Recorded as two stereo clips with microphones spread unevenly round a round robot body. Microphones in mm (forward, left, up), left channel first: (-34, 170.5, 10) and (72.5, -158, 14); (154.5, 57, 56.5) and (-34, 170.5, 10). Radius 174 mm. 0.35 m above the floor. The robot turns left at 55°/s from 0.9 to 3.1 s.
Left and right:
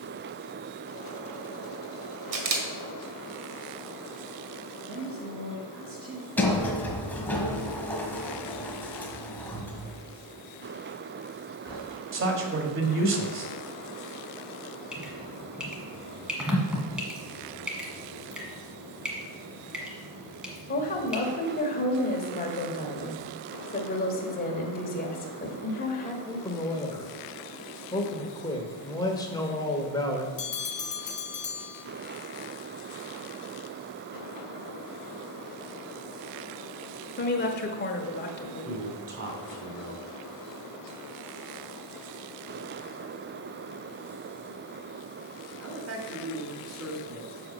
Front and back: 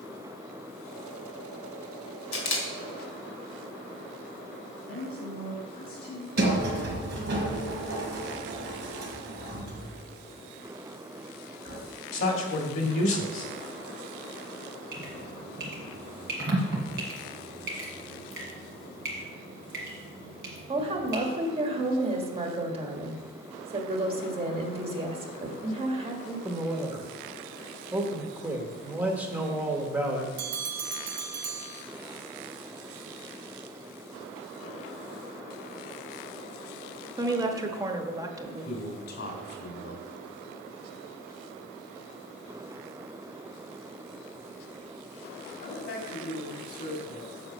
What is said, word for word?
Such would have been useless. Oh, how lovely your home is, Margot darling, said Willow Suzanne enthusiastically. And how happy. Open the letter. Open it quick, and let's know all about it. Fumi left her corner reluctantly. We will talk.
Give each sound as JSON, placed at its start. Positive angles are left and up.
{"t": 2.3, "sound": "a camera shutter", "azimuth_deg": -45, "distance_m": 1.6}
{"t": 4.8, "sound": "a woman speaking", "azimuth_deg": -40, "distance_m": 2.5}
{"t": 6.4, "sound": "a sliding door", "azimuth_deg": -170, "distance_m": 1.1}
{"t": 12.1, "sound": "a man speaking", "azimuth_deg": -25, "distance_m": 1.9}
{"t": 14.9, "sound": "dripping", "azimuth_deg": -160, "distance_m": 1.5}
{"t": 20.7, "sound": "a woman speaking", "azimuth_deg": 155, "distance_m": 1.6}
{"t": 26.2, "sound": "a man speaking", "azimuth_deg": 160, "distance_m": 1.2}
{"t": 30.4, "sound": "a bell", "azimuth_deg": 180, "distance_m": 0.6}
{"t": 37.2, "sound": "a woman speaking", "azimuth_deg": 120, "distance_m": 1.0}
{"t": 38.6, "sound": "a man speaking", "azimuth_deg": -25, "distance_m": 2.5}
{"t": 45.6, "sound": "a man speaking", "azimuth_deg": -30, "distance_m": 2.0}